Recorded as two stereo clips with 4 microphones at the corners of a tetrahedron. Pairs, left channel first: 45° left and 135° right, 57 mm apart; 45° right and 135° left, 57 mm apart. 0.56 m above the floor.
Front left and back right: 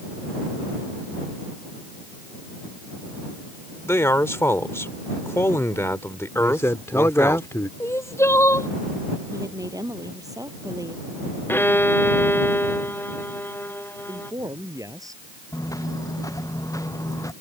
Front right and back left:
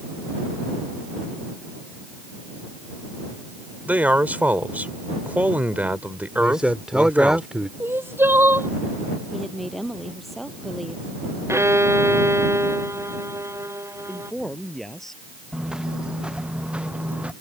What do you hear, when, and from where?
3.9 s a man speaking: 80° left
6.4 s a man speaking: 60° left
7.8 s crying: 85° left
9.3 s a woman speaking: 135° right
11.5 s a violin: 100° left
14.1 s a man speaking: 130° right
15.5 s footsteps: 55° left; by 17.3 s 65° left